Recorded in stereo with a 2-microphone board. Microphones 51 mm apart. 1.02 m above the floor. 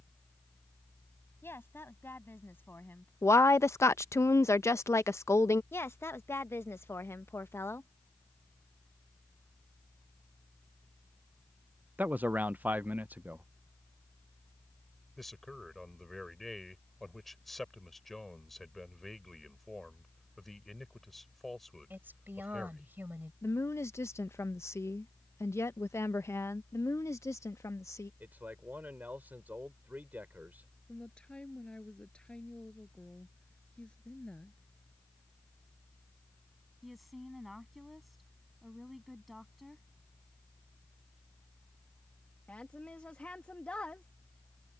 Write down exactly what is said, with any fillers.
Yes, that was bad business for him. Why, the Scotch tunes are just like a scolding. Yes, that was bad business for him, poor fellow. That was around five minutes ago. This occurred on the very day on which Septimus Jones had been vaguely informed of the iniquitous falsehood it's beyond human. The moon is distant from the sea, and yet with amber hand, the moon is distant from the sea. It's like one of Nelson's old three-deckers. From the time when I was a tiny little girl, he's been that. He has seen an oculist, a really good doctor. Handsome is as handsome does.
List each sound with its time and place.
1.4 s a woman speaking: 50° left (ahead or behind); by 3.1 s 40° left (ahead or behind)
3.2 s a woman speaking: 60° left (ahead or behind)
5.7 s a woman speaking: 50° left (ahead or behind)
12.0 s a man speaking: 35° right (ahead or behind)
15.2 s a man speaking: 5° left (ahead or behind)
21.9 s a woman speaking: 40° right (ahead or behind)
23.4 s a woman speaking: 55° left (ahead or behind)
26.7 s a woman speaking: 70° left (ahead or behind)
28.2 s a man speaking: 35° right (ahead or behind)
30.9 s a woman speaking: 20° left (ahead or behind)
36.8 s a woman speaking: centre (ahead or behind)
42.5 s a woman speaking: 25° left (ahead or behind)